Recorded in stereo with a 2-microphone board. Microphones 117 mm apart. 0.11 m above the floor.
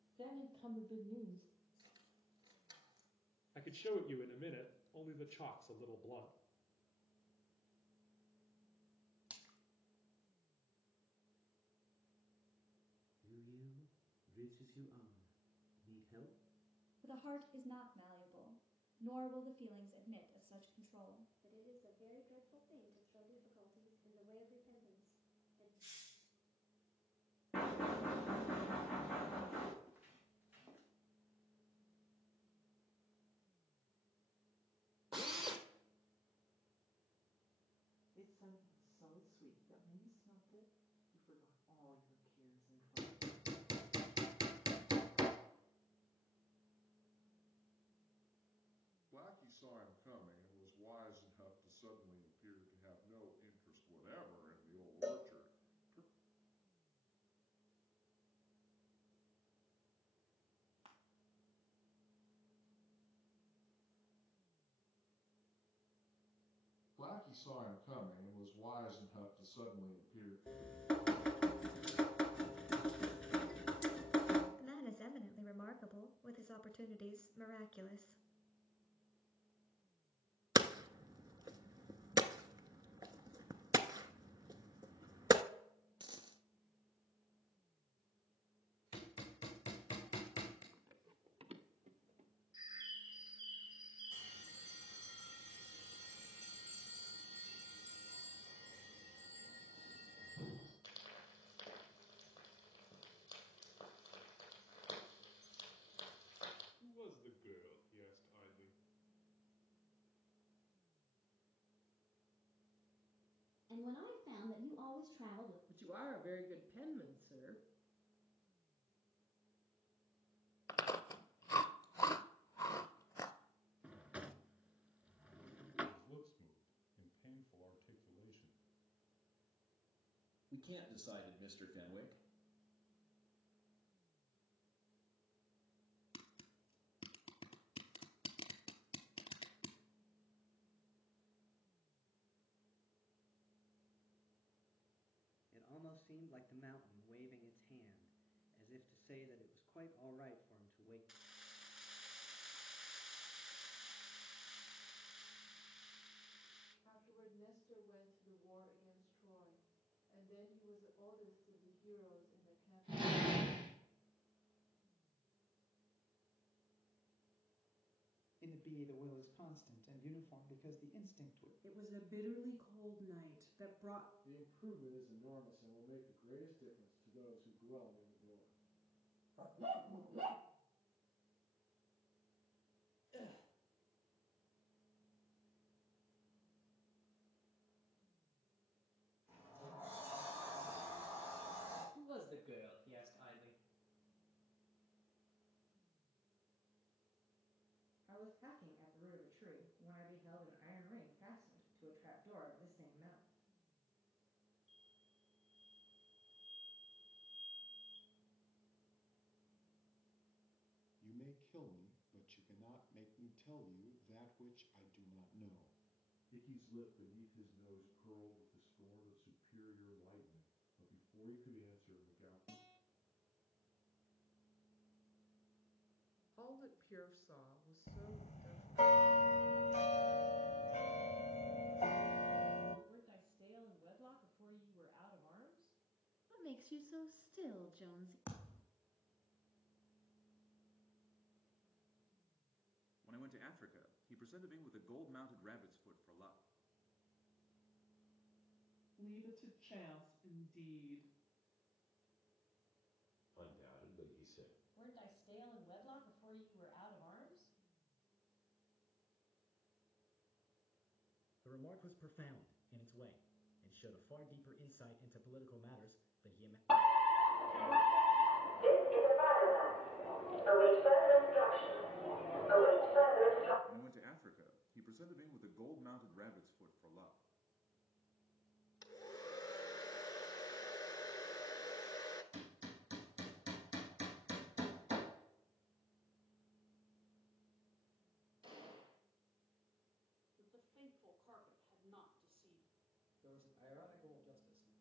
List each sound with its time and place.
0.2 s a woman speaking: 45° right (ahead or behind), 3 m; by 1.5 s 55° right (ahead or behind), 2.5 m
1.8 s keys jangling: 40° right (ahead or behind), 1.3 m
3.5 s a man speaking: 25° left (ahead or behind), 1.6 m
9.3 s a splash: 15° right (ahead or behind), 1.3 m
13.2 s a man speaking: 25° right (ahead or behind), 1.5 m
17.0 s a woman speaking: 55° right (ahead or behind), 2 m
21.4 s a woman speaking: 65° right (ahead or behind), 6.5 m
25.8 s a hiss: 30° right (ahead or behind), 5 m
27.5 s knocking: 5° left (ahead or behind), 5 m
29.8 s footsteps: 10° right (ahead or behind), 5 m; by 30.9 s 20° right (ahead or behind), 4.5 m
35.1 s a drill: 45° right (ahead or behind), 2 m
38.1 s a woman speaking: centre (ahead or behind), 6 m
43.0 s hammering: 35° right (ahead or behind), 1.7 m
49.1 s a man speaking: 20° right (ahead or behind), 1.8 m
55.0 s a cowbell: 20° right (ahead or behind), 1.7 m
60.9 s crushing: 60° right (ahead or behind), 2 m
67.0 s a man speaking: 40° left (ahead or behind), 4 m
70.5 s dripping: 5° left (ahead or behind), 1.2 m
74.6 s a woman speaking: 10° left (ahead or behind), 1.1 m
80.5 s hammering: 35° right (ahead or behind), 0.6 m
86.0 s a dropped coin: 40° right (ahead or behind), 0.5 m
88.9 s hammering: 40° left (ahead or behind), 2 m
90.7 s running footsteps: 25° right (ahead or behind), 1.8 m; by 92.3 s 70° right (ahead or behind), 1.2 m
92.5 s a bird: 35° right (ahead or behind), 0.8 m
94.1 s a bell: 70° right (ahead or behind), 4 m
100.8 s frying: 35° left (ahead or behind), 3 m
106.8 s a man speaking: 25° left (ahead or behind), 2.5 m
113.7 s a woman speaking: 35° right (ahead or behind), 2 m
115.7 s a woman speaking: 15° right (ahead or behind), 1.2 m
120.7 s chewing: 25° left (ahead or behind), 0.6 m
123.8 s a drawer: 10° right (ahead or behind), 0.6 m
125.9 s a man speaking: 35° left (ahead or behind), 2 m
130.5 s a man speaking: 40° right (ahead or behind), 1.6 m
136.1 s tapping: 50° left (ahead or behind), 0.6 m
145.5 s a man speaking: 15° left (ahead or behind), 1.5 m
151.1 s keys jangling: 5° right (ahead or behind), 0.8 m
156.8 s a woman speaking: 30° left (ahead or behind), 6 m
162.9 s a door slam: 45° right (ahead or behind), 4 m
168.4 s a man speaking: 20° left (ahead or behind), 2.0 m
171.6 s a woman speaking: 30° right (ahead or behind), 1.5 m
174.2 s a man speaking: 50° right (ahead or behind), 5 m
179.4 s a dog barking: 65° right (ahead or behind), 1.5 m
183.1 s a gasp: 30° left (ahead or behind), 2.5 m
189.3 s a sliding door: 15° right (ahead or behind), 5 m
191.9 s a man speaking: 55° right (ahead or behind), 5 m
198.1 s a man speaking: 25° right (ahead or behind), 2 m
204.7 s an explosion: 65° right (ahead or behind), 2.5 m
211.0 s a man speaking: 10° left (ahead or behind), 1.9 m
216.3 s a man speaking: 45° left (ahead or behind), 6.5 m
222.5 s a guitar: 25° right (ahead or behind), 1.3 m
226.4 s a woman speaking: 20° left (ahead or behind), 1.2 m
227.9 s a bell: 75° left (ahead or behind), 1.0 m
232.9 s a woman speaking: 50° right (ahead or behind), 1.7 m
236.3 s a woman speaking: 10° right (ahead or behind), 1.1 m
238.3 s a thud: 15° left (ahead or behind), 1.8 m
243.0 s a man speaking: centre (ahead or behind), 1.1 m
249.0 s a woman speaking: 5° left (ahead or behind), 2.5 m
253.4 s a man speaking: 30° left (ahead or behind), 4 m
254.8 s a woman speaking: 40° left (ahead or behind), 3.5 m
261.4 s a man speaking: 20° left (ahead or behind), 1.1 m
266.7 s a fire alarm: centre (ahead or behind), 4.5 m
273.6 s a man speaking: 30° right (ahead or behind), 1.2 m
278.8 s a hair dryer: 30° left (ahead or behind), 0.7 m
282.3 s hammering: 70° right (ahead or behind), 3.5 m
288.4 s a gunshot: 45° right (ahead or behind), 2.5 m
290.4 s a woman speaking: 50° right (ahead or behind), 3 m
293.2 s a man speaking: 55° right (ahead or behind), 3 m